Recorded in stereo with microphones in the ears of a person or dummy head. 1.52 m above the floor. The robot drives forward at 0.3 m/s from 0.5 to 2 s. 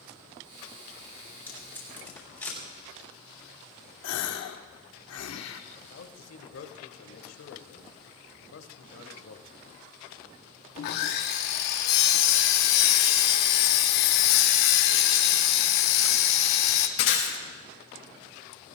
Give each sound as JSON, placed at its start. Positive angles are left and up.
{"t": 1.5, "sound": "tape being pulled", "side_deg": 10, "distance_m": 3.0}
{"t": 4.0, "sound": "a gasp", "side_deg": 75, "distance_m": 0.9}
{"t": 5.8, "sound": "a man speaking", "side_deg": 75, "distance_m": 1.3}
{"t": 10.8, "sound": "sawing", "side_deg": 55, "distance_m": 0.8}
{"t": 17.0, "sound": "breaking glass", "side_deg": 75, "distance_m": 4.5}